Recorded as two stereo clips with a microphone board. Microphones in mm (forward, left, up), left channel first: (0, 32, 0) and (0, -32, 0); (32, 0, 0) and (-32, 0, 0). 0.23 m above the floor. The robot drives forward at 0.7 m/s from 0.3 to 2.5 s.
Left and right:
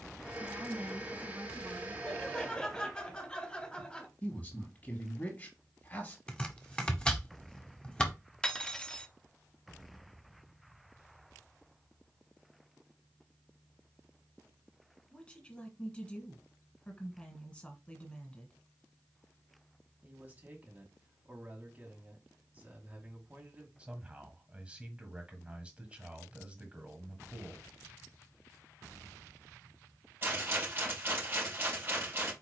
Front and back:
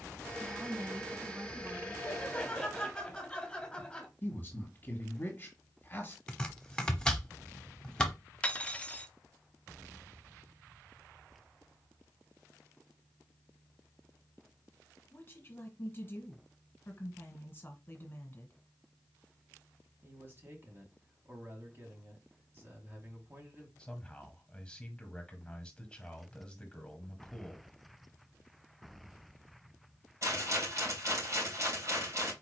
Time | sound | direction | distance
0.4 | a woman speaking | 140° right | 1.8 m
2.0 | laughter | 20° left | 1.1 m
4.2 | a woman speaking | 45° left | 2.0 m
6.3 | chopping | 45° left | 0.8 m
8.4 | cutlery clinking | 35° left | 0.5 m
15.1 | a woman speaking | 30° left | 1.4 m
20.0 | a man speaking | 150° right | 1.8 m
23.8 | a man speaking | 55° right | 1.3 m
30.2 | a rattle | 145° right | 3.5 m